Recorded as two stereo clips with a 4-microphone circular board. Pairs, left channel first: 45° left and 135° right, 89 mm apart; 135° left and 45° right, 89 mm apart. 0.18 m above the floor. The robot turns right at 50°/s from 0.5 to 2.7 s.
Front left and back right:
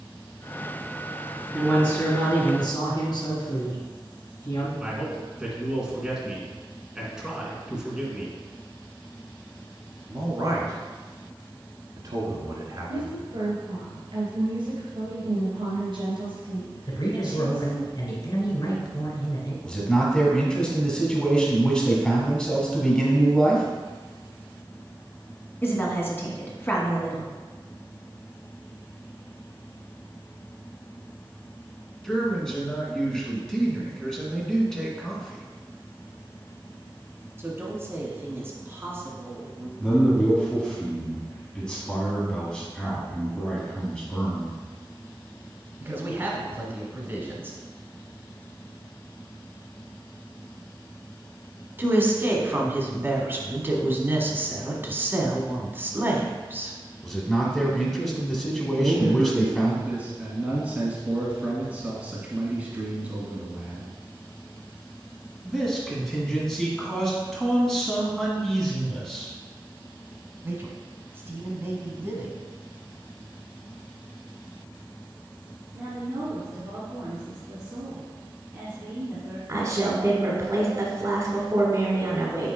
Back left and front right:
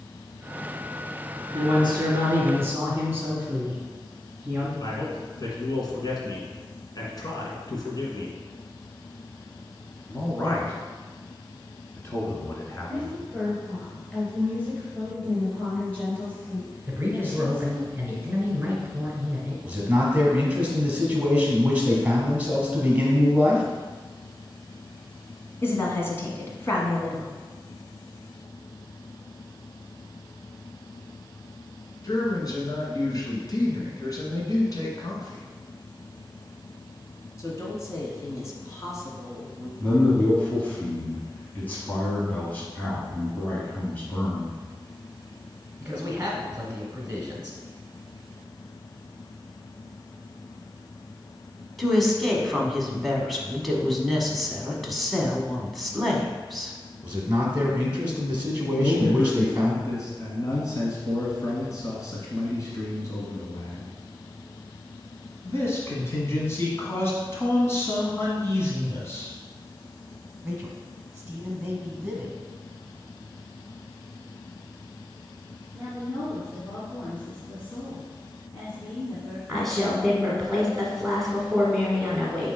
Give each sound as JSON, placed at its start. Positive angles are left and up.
{"t": 1.5, "sound": "a man speaking", "azimuth_deg": -40, "distance_m": 2.0}
{"t": 4.8, "sound": "a man speaking", "azimuth_deg": 145, "distance_m": 1.7}
{"t": 10.1, "sound": "a man speaking", "azimuth_deg": -170, "distance_m": 1.7}
{"t": 12.9, "sound": "a woman speaking", "azimuth_deg": -150, "distance_m": 3.0}
{"t": 16.9, "sound": "a man speaking", "azimuth_deg": 20, "distance_m": 2.5}
{"t": 19.6, "sound": "a man speaking", "azimuth_deg": -15, "distance_m": 1.5}
{"t": 25.6, "sound": "a woman speaking", "azimuth_deg": 95, "distance_m": 1.5}
{"t": 32.0, "sound": "a man speaking", "azimuth_deg": 125, "distance_m": 1.7}
{"t": 37.4, "sound": "a woman speaking", "azimuth_deg": 170, "distance_m": 1.5}
{"t": 39.8, "sound": "a man speaking", "azimuth_deg": 110, "distance_m": 1.6}
{"t": 45.8, "sound": "a man speaking", "azimuth_deg": -100, "distance_m": 1.1}
{"t": 51.8, "sound": "a woman speaking", "azimuth_deg": -135, "distance_m": 1.1}
{"t": 57.0, "sound": "a man speaking", "azimuth_deg": -20, "distance_m": 1.1}
{"t": 58.8, "sound": "a man speaking", "azimuth_deg": 155, "distance_m": 1.3}
{"t": 65.5, "sound": "a man speaking", "azimuth_deg": 125, "distance_m": 1.4}
{"t": 70.4, "sound": "a man speaking", "azimuth_deg": -105, "distance_m": 1.5}
{"t": 75.7, "sound": "a woman speaking", "azimuth_deg": -165, "distance_m": 2.0}
{"t": 79.5, "sound": "a woman speaking", "azimuth_deg": -140, "distance_m": 1.2}